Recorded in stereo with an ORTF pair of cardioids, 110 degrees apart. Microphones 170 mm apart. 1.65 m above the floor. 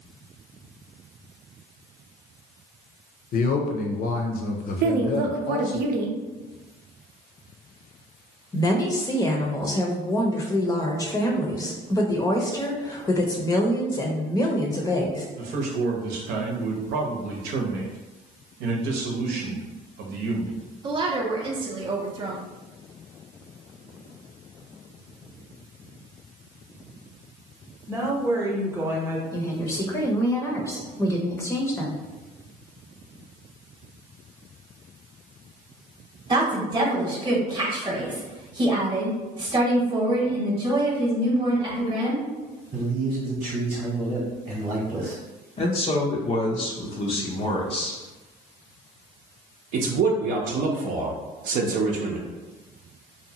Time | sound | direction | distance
3.3 | a man speaking | 55° left | 0.6 m
4.8 | a woman speaking | 65° right | 0.6 m
8.5 | a woman speaking | 20° left | 0.7 m
15.3 | a man speaking | 70° right | 0.8 m
20.8 | a woman speaking | 30° right | 0.5 m
27.9 | a woman speaking | 15° right | 0.8 m
29.3 | a woman speaking | 15° left | 0.7 m
36.3 | a woman speaking | 25° right | 1.0 m
42.7 | a man speaking | 25° right | 1.0 m
45.6 | a man speaking | 35° left | 0.5 m
49.7 | a man speaking | 55° right | 0.6 m